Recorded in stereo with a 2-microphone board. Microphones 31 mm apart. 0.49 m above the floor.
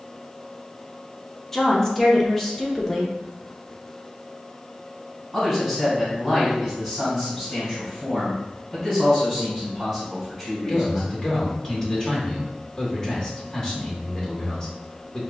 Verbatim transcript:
John stared at her stupidly. Others have said that light is the sun's substantial form, but this also seems impossible for two reasons. Girl after girl came to the tribune, overdressed, fascinating little girls, with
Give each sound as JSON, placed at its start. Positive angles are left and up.
{"t": 1.5, "sound": "a woman speaking", "side_deg": 10, "distance_m": 0.7}
{"t": 5.3, "sound": "a man speaking", "side_deg": 0, "distance_m": 1.9}
{"t": 10.7, "sound": "a man speaking", "side_deg": 25, "distance_m": 1.1}